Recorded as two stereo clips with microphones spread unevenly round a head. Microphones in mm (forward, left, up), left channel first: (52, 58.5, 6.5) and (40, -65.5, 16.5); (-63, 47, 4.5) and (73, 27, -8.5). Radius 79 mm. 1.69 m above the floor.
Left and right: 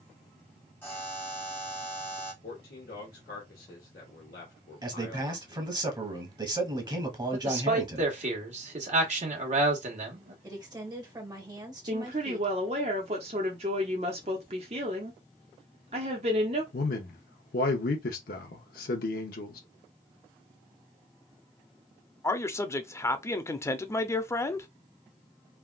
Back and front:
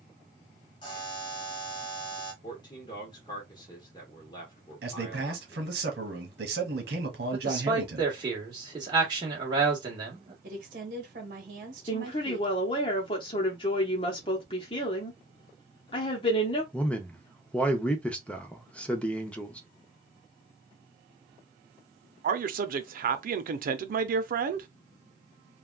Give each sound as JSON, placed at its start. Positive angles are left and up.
{"t": 0.8, "sound": "a buzzer", "azimuth_deg": 160, "distance_m": 1.3}
{"t": 2.4, "sound": "a man speaking", "azimuth_deg": 115, "distance_m": 1.2}
{"t": 4.8, "sound": "a man speaking", "azimuth_deg": -40, "distance_m": 1.3}
{"t": 7.3, "sound": "a man speaking", "azimuth_deg": -75, "distance_m": 1.3}
{"t": 10.4, "sound": "a woman speaking", "azimuth_deg": -40, "distance_m": 1.3}
{"t": 11.9, "sound": "a woman speaking", "azimuth_deg": -135, "distance_m": 0.9}
{"t": 16.7, "sound": "a man speaking", "azimuth_deg": 95, "distance_m": 0.6}
{"t": 22.2, "sound": "a man speaking", "azimuth_deg": 15, "distance_m": 0.6}